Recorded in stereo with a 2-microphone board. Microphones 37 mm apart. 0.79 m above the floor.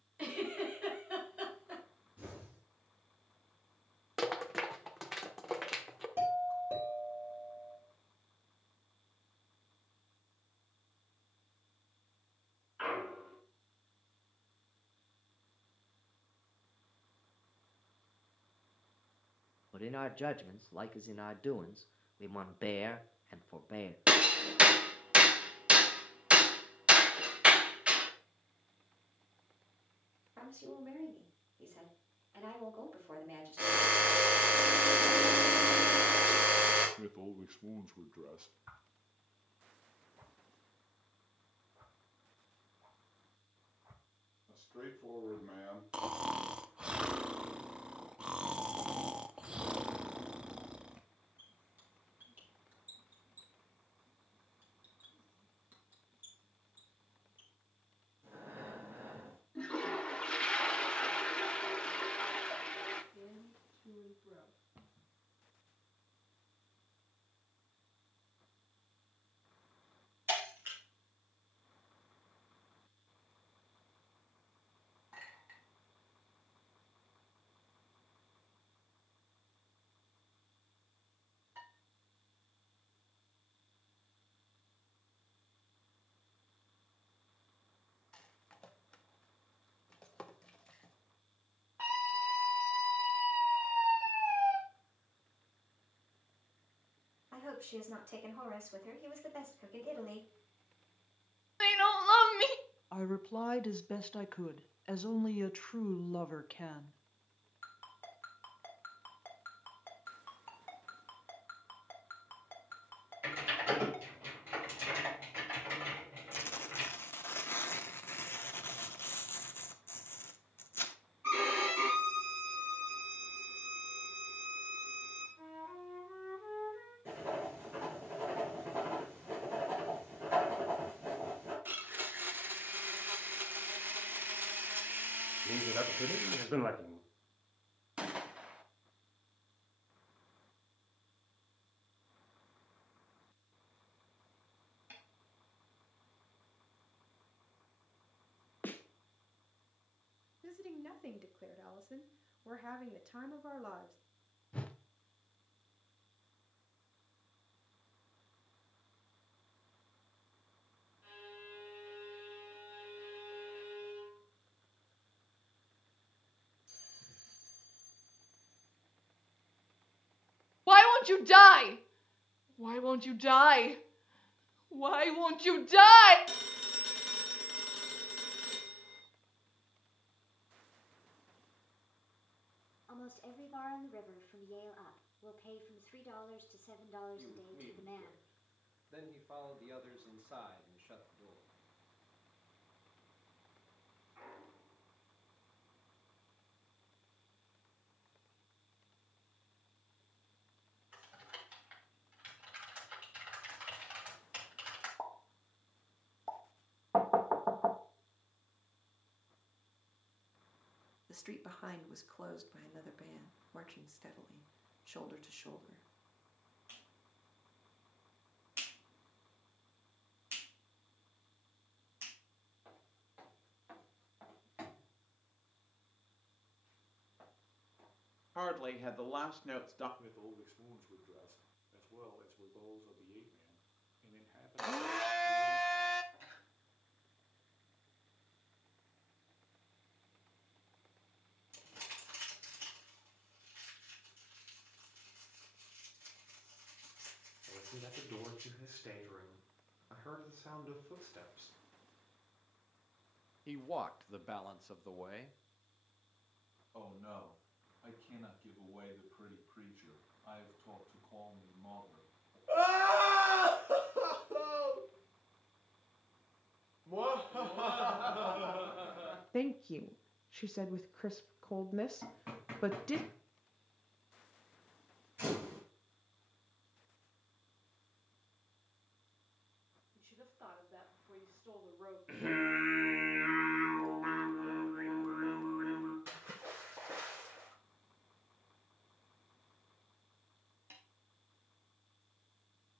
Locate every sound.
0.2 s a giggle: 40° right (ahead or behind), 5 m
2.2 s an explosion: 45° right (ahead or behind), 6 m
4.2 s a rattle: 5° right (ahead or behind), 0.9 m
6.2 s a doorbell: 65° right (ahead or behind), 4 m
12.8 s a clunk: 30° right (ahead or behind), 2.5 m
19.7 s a man speaking: 35° left (ahead or behind), 0.6 m
24.1 s hammering: 30° right (ahead or behind), 0.8 m
30.4 s a woman speaking: 75° right (ahead or behind), 4 m
33.6 s a drill: 40° right (ahead or behind), 2.0 m
37.0 s a man speaking: 25° right (ahead or behind), 0.7 m
38.7 s a whoosh: 85° right, 1.3 m
44.5 s a man speaking: 50° right (ahead or behind), 3.5 m
45.9 s snoring: 25° right (ahead or behind), 0.5 m
51.4 s a squeak: 55° right (ahead or behind), 3 m
58.2 s breathing: 70° right (ahead or behind), 1.3 m
59.5 s a toilet flushing: 20° left (ahead or behind), 0.7 m
63.1 s a woman speaking: 80° right, 5 m
64.8 s a cupboard door: 40° right (ahead or behind), 0.9 m
70.3 s breaking glass: 70° right (ahead or behind), 3 m
75.1 s a clink: 45° right (ahead or behind), 4 m
81.5 s dishes clattering: 80° right, 5.5 m
88.1 s a rattle: 20° left (ahead or behind), 0.8 m
91.8 s a scream: 75° right (ahead or behind), 3 m
97.3 s a woman speaking: 80° right, 4 m
101.6 s crying: 20° left (ahead or behind), 0.6 m
102.9 s a woman speaking: 30° left (ahead or behind), 0.6 m
107.6 s a ringtone: 70° left (ahead or behind), 1.5 m
113.2 s typing on a keyboard: 60° right (ahead or behind), 5 m
116.3 s tearing paper: 75° left (ahead or behind), 0.6 m
121.2 s a violin: 85° right, 6 m
125.4 s a flute: 50° right (ahead or behind), 3.5 m
127.0 s writing: 75° right (ahead or behind), 4.5 m
131.7 s a blender: 60° right (ahead or behind), 0.7 m
135.4 s a man speaking: 35° right (ahead or behind), 1.1 m
138.0 s a gunshot: 30° right (ahead or behind), 0.8 m
144.9 s a snare drum: 60° right (ahead or behind), 1.8 m
148.6 s a snare drum: 50° left (ahead or behind), 0.8 m
150.4 s a woman speaking: 20° right (ahead or behind), 1.2 m
154.5 s a whoosh: 30° left (ahead or behind), 0.5 m
161.0 s a violin: 55° right (ahead or behind), 2 m
166.7 s a bell: 25° right (ahead or behind), 4 m
170.7 s a shout: 25° left (ahead or behind), 0.7 m
176.3 s a phone ringing: 10° right (ahead or behind), 1.6 m
182.9 s a woman speaking: 50° left (ahead or behind), 1.4 m
187.2 s a man speaking: 35° right (ahead or behind), 1.9 m
194.2 s a clunk: 65° right (ahead or behind), 5 m
200.9 s typing on a keyboard: 35° right (ahead or behind), 2 m
205.0 s a pop: 20° left (ahead or behind), 1.1 m
206.9 s knocking: 40° right (ahead or behind), 0.6 m
211.1 s a woman speaking: 5° right (ahead or behind), 1.2 m
216.7 s a clap: 80° right, 2.5 m
222.7 s footsteps: 45° right (ahead or behind), 5 m; by 227.9 s 75° right (ahead or behind), 6 m
228.3 s a woman speaking: 10° left (ahead or behind), 1.1 m
230.0 s a man speaking: 70° right (ahead or behind), 2 m
234.6 s a blender: centre (ahead or behind), 0.7 m
236.1 s cutlery clinking: 65° right (ahead or behind), 5 m
241.5 s crumpling: 80° right, 5.5 m
247.5 s a man speaking: 75° right (ahead or behind), 2 m
253.5 s a man speaking: 5° left (ahead or behind), 0.6 m
256.7 s a man speaking: 60° right (ahead or behind), 4 m
262.5 s crying: 70° right (ahead or behind), 1.3 m
266.9 s laughter: 50° right (ahead or behind), 2 m
269.3 s a woman speaking: 10° left (ahead or behind), 0.5 m
272.0 s knocking: 50° right (ahead or behind), 4 m
275.2 s a camera shutter: 70° right (ahead or behind), 4.5 m
279.9 s a woman speaking: 70° right (ahead or behind), 2.5 m
282.1 s singing: 15° right (ahead or behind), 1.4 m
286.1 s a splash: 80° right, 3.5 m
290.7 s a snare drum: 80° right, 1.8 m